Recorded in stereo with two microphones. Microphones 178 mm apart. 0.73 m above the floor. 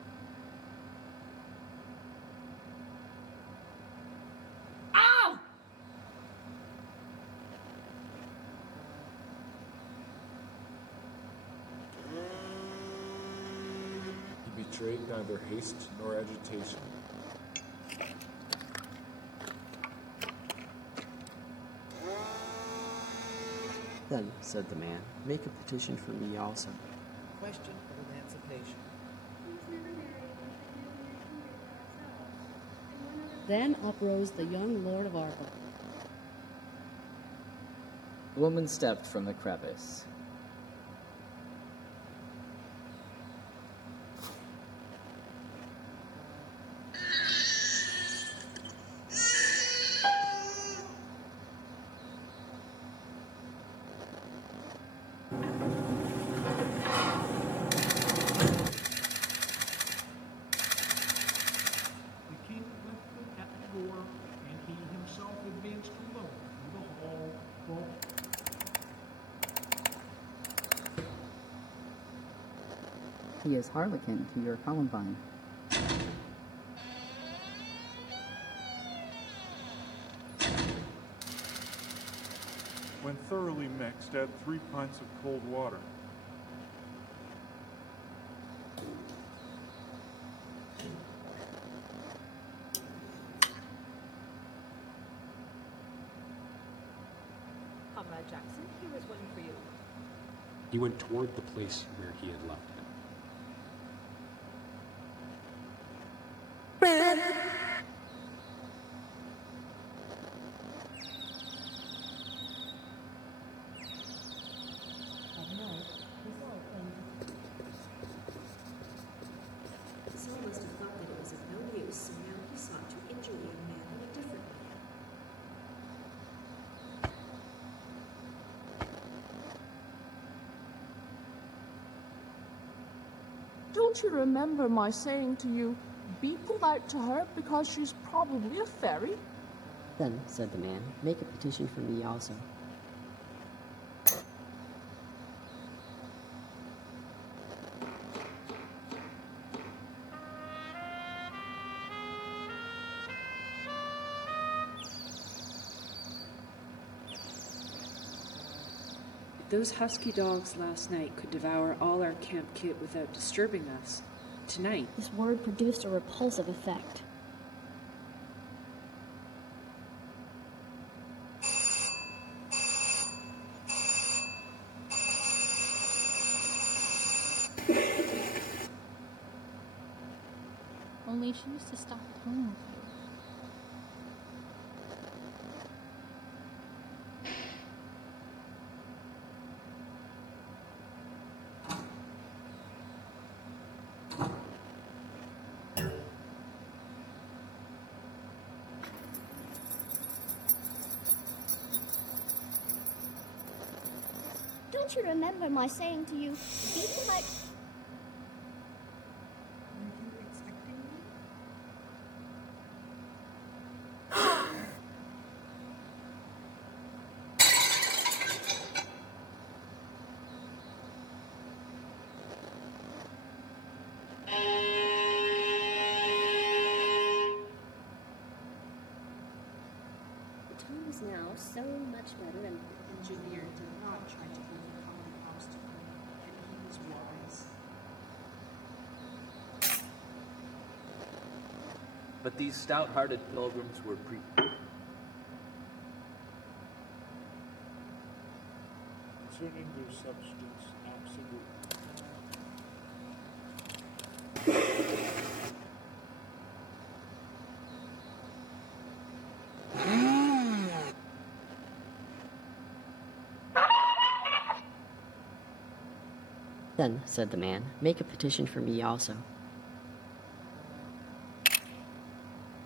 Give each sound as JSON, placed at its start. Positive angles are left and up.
{"t": 4.9, "sound": "a shout", "side_deg": -30, "distance_m": 0.6}
{"t": 11.9, "sound": "a blender", "side_deg": 10, "distance_m": 3.0}
{"t": 14.4, "sound": "a man speaking", "side_deg": 15, "distance_m": 3.0}
{"t": 17.6, "sound": "footsteps", "side_deg": 55, "distance_m": 1.1}
{"t": 21.9, "sound": "a blender", "side_deg": -70, "distance_m": 2.5}
{"t": 24.1, "sound": "a man speaking", "side_deg": -15, "distance_m": 1.0}
{"t": 27.3, "sound": "a man speaking", "side_deg": -55, "distance_m": 2.5}
{"t": 29.4, "sound": "a woman speaking", "side_deg": -60, "distance_m": 10.0}
{"t": 33.5, "sound": "a woman speaking", "side_deg": 45, "distance_m": 0.7}
{"t": 38.4, "sound": "a man speaking", "side_deg": 20, "distance_m": 0.8}
{"t": 44.2, "sound": "chopping", "side_deg": -20, "distance_m": 7.0}
{"t": 46.9, "sound": "a baby crying", "side_deg": -65, "distance_m": 6.5}
{"t": 50.0, "sound": "a piano", "side_deg": 10, "distance_m": 0.8}
{"t": 55.3, "sound": "a sliding door", "side_deg": -10, "distance_m": 1.2}
{"t": 57.7, "sound": "a camera shutter", "side_deg": -75, "distance_m": 2.5}
{"t": 62.3, "sound": "a man speaking", "side_deg": 5, "distance_m": 6.5}
{"t": 68.0, "sound": "typing on a keyboard", "side_deg": 55, "distance_m": 1.6}
{"t": 71.0, "sound": "a thud", "side_deg": -5, "distance_m": 5.5}
{"t": 73.4, "sound": "a man speaking", "side_deg": 20, "distance_m": 0.6}
{"t": 75.7, "sound": "a door slam", "side_deg": -80, "distance_m": 4.0}
{"t": 81.2, "sound": "a camera shutter", "side_deg": 0, "distance_m": 10.0}
{"t": 83.0, "sound": "a man speaking", "side_deg": 15, "distance_m": 1.5}
{"t": 88.8, "sound": "a splash", "side_deg": -70, "distance_m": 5.0}
{"t": 92.7, "sound": "a pop", "side_deg": 40, "distance_m": 0.6}
{"t": 97.9, "sound": "a woman speaking", "side_deg": -5, "distance_m": 3.0}
{"t": 100.7, "sound": "a man speaking", "side_deg": -25, "distance_m": 1.5}
{"t": 106.8, "sound": "singing", "side_deg": 15, "distance_m": 0.6}
{"t": 110.9, "sound": "a bird", "side_deg": -85, "distance_m": 5.5}
{"t": 115.4, "sound": "a woman speaking", "side_deg": -45, "distance_m": 4.0}
{"t": 117.2, "sound": "writing", "side_deg": 65, "distance_m": 3.0}
{"t": 120.2, "sound": "a woman speaking", "side_deg": 55, "distance_m": 7.0}
{"t": 127.0, "sound": "a drawer", "side_deg": -15, "distance_m": 1.1}
{"t": 133.7, "sound": "a woman speaking", "side_deg": 20, "distance_m": 0.6}
{"t": 140.0, "sound": "a man speaking", "side_deg": -20, "distance_m": 0.9}
{"t": 144.1, "sound": "a sliding door", "side_deg": 20, "distance_m": 0.5}
{"t": 147.8, "sound": "chopping", "side_deg": 30, "distance_m": 8.0}
{"t": 150.1, "sound": "a trumpet", "side_deg": 0, "distance_m": 4.0}
{"t": 154.8, "sound": "a bird", "side_deg": 50, "distance_m": 7.0}
{"t": 159.4, "sound": "a woman speaking", "side_deg": 65, "distance_m": 1.2}
{"t": 165.0, "sound": "a woman speaking", "side_deg": -35, "distance_m": 0.8}
{"t": 171.4, "sound": "a doorbell", "side_deg": 40, "distance_m": 1.8}
{"t": 177.6, "sound": "a cough", "side_deg": 50, "distance_m": 2.0}
{"t": 181.1, "sound": "a woman speaking", "side_deg": -25, "distance_m": 0.5}
{"t": 187.2, "sound": "an explosion", "side_deg": 50, "distance_m": 1.4}
{"t": 191.6, "sound": "a door slam", "side_deg": -35, "distance_m": 4.0}
{"t": 195.8, "sound": "a clunk", "side_deg": -75, "distance_m": 3.5}
{"t": 198.8, "sound": "a zipper", "side_deg": -85, "distance_m": 3.5}
{"t": 204.7, "sound": "a woman speaking", "side_deg": 40, "distance_m": 0.7}
{"t": 206.3, "sound": "breathing", "side_deg": 30, "distance_m": 1.6}
{"t": 209.7, "sound": "a woman speaking", "side_deg": -65, "distance_m": 5.5}
{"t": 214.1, "sound": "a gasp", "side_deg": -15, "distance_m": 0.7}
{"t": 217.4, "sound": "breaking glass", "side_deg": -70, "distance_m": 2.5}
{"t": 224.3, "sound": "a violin", "side_deg": 45, "distance_m": 1.1}
{"t": 230.5, "sound": "a woman speaking", "side_deg": 50, "distance_m": 2.0}
{"t": 232.7, "sound": "a woman speaking", "side_deg": -80, "distance_m": 7.0}
{"t": 239.6, "sound": "a dropped coin", "side_deg": -60, "distance_m": 0.9}
{"t": 242.2, "sound": "a man speaking", "side_deg": -15, "distance_m": 2.0}
{"t": 244.4, "sound": "a piano", "side_deg": 60, "distance_m": 0.9}
{"t": 249.2, "sound": "a man speaking", "side_deg": 45, "distance_m": 2.0}
{"t": 251.6, "sound": "a crack", "side_deg": 30, "distance_m": 2.5}
{"t": 254.4, "sound": "a cough", "side_deg": -50, "distance_m": 2.0}
{"t": 259.7, "sound": "a blender", "side_deg": -60, "distance_m": 0.5}
{"t": 263.6, "sound": "a scream", "side_deg": 10, "distance_m": 0.5}
{"t": 266.8, "sound": "a man speaking", "side_deg": -5, "distance_m": 0.7}
{"t": 271.4, "sound": "a camera shutter", "side_deg": 55, "distance_m": 0.8}